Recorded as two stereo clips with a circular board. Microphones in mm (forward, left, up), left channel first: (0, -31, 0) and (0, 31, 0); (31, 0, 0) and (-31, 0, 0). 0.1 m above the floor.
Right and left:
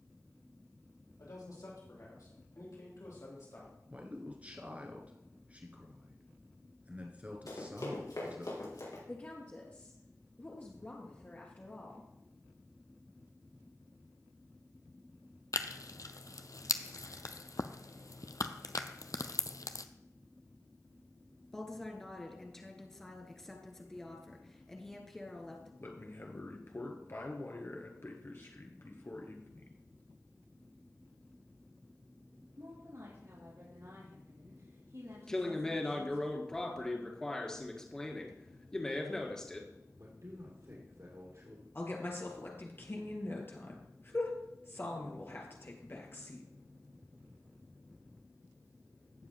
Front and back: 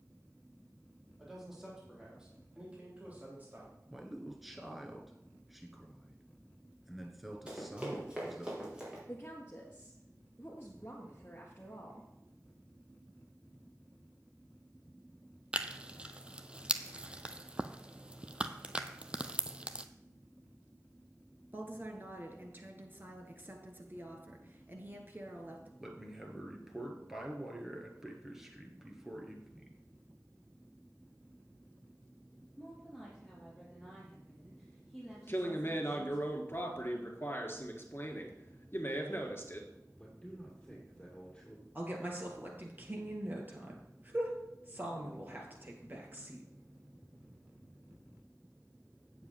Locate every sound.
1.2 s a man speaking: 95° right, 4 m; by 3.8 s 125° right, 4 m
3.9 s a man speaking: 95° left, 1.1 m
7.5 s running footsteps: 110° right, 5.5 m; by 9.0 s 100° right, 6.5 m
9.1 s a woman speaking: 45° right, 1.6 m
15.5 s tearing paper: 110° right, 0.6 m
21.5 s a woman speaking: 170° right, 1.4 m
25.8 s a man speaking: 100° right, 1.5 m
32.6 s a woman speaking: 95° left, 3 m
35.3 s a man speaking: 15° right, 1.7 m
40.0 s a man speaking: 70° left, 2.5 m
41.8 s a woman speaking: 130° right, 1.9 m